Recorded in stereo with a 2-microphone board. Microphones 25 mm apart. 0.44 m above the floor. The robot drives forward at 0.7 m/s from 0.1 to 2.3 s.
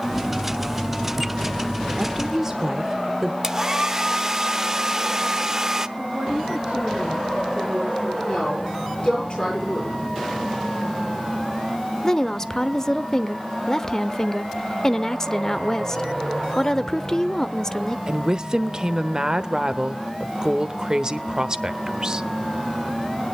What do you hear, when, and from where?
2.0 s a woman speaking: 20° right (ahead or behind), 1.3 m
3.4 s a hair dryer: 20° right (ahead or behind), 1.0 m
6.0 s a woman speaking: 55° right (ahead or behind), 3.5 m
8.2 s a woman speaking: 35° left (ahead or behind), 10 m
12.0 s a woman speaking: 25° left (ahead or behind), 1.0 m
18.1 s a woman speaking: 30° right (ahead or behind), 1.1 m